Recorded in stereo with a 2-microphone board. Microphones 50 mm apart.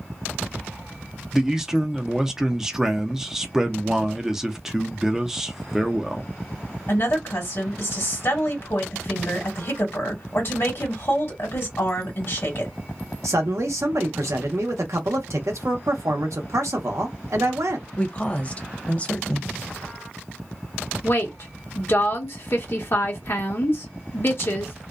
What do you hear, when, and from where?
1.3 s a man speaking: 10° right (ahead or behind), 0.6 m
6.9 s a woman speaking: 55° left (ahead or behind), 1.4 m
13.2 s a man speaking: 75° right (ahead or behind), 0.7 m
18.0 s a woman speaking: 25° left (ahead or behind), 0.8 m
21.0 s a woman speaking: 55° left (ahead or behind), 1.0 m